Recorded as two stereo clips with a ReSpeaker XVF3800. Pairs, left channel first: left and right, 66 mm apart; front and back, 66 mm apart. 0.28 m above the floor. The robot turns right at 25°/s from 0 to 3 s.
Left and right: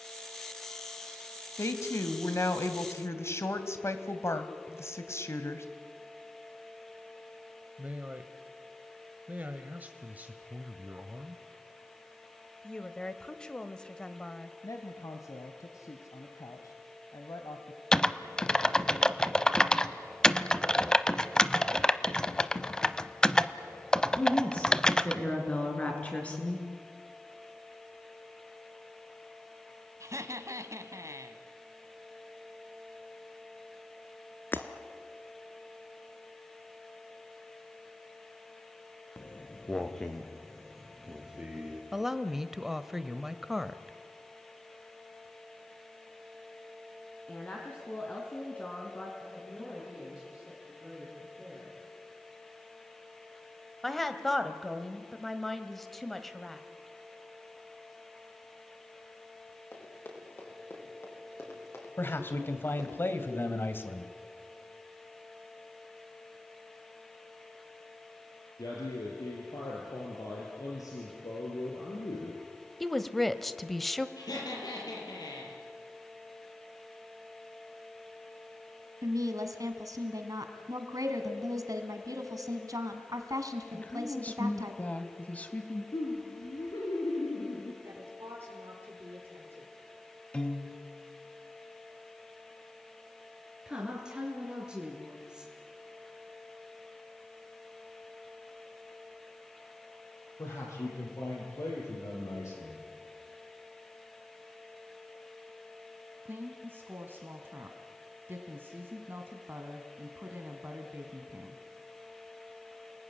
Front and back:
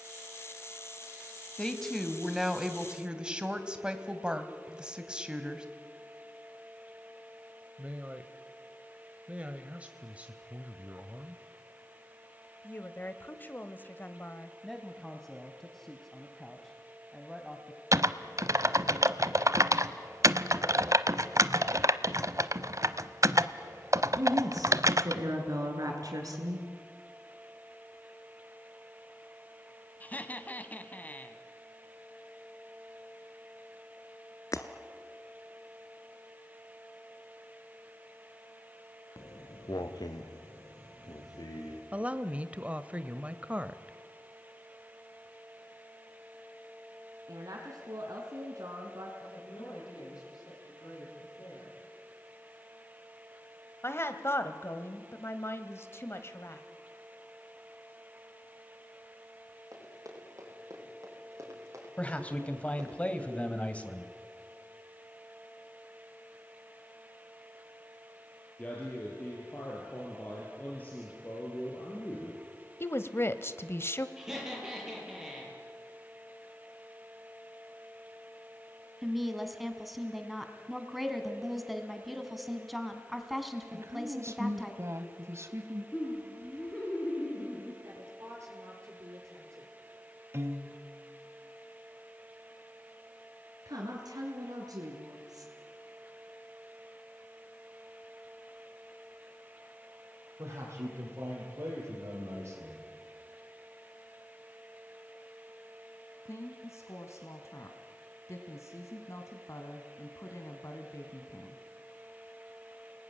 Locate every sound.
1.6 s a woman speaking: 75° left, 1.7 m; by 5.7 s 110° left, 1.7 m
7.8 s a man speaking: 130° right, 1.1 m
12.6 s a woman speaking: 25° left, 1.1 m
14.6 s a man speaking: 85° left, 1.7 m
17.9 s typing on a keyboard: 165° left, 0.7 m
24.2 s a woman speaking: 160° left, 5 m
30.0 s laughter: 60° right, 1.8 m
34.5 s breaking glass: 30° left, 1.5 m
39.2 s footsteps: 35° left, 1.7 m; by 41.8 s 15° right, 5 m
41.9 s a woman speaking: 165° right, 0.9 m
47.3 s a woman speaking: 155° left, 3 m
49.2 s a woman speaking: 5° left, 9.5 m
53.8 s a woman speaking: 5° left, 1.6 m
59.7 s running footsteps: 145° left, 8.5 m; by 63.0 s 135° left, 7.5 m
62.0 s a man speaking: 60° left, 1.9 m
68.6 s a man speaking: 65° left, 5 m
72.8 s a woman speaking: 5° left, 1.1 m
74.2 s laughter: 95° left, 9 m
79.0 s a woman speaking: 90° right, 3 m
83.7 s a woman speaking: 150° left, 1.8 m
85.9 s laughter: 70° left, 4 m
87.8 s a woman speaking: 140° right, 5.5 m
90.3 s a piano: 160° left, 1.6 m
93.7 s a woman speaking: 165° right, 4 m
100.4 s a man speaking: 130° left, 9 m
106.2 s a woman speaking: 35° right, 2 m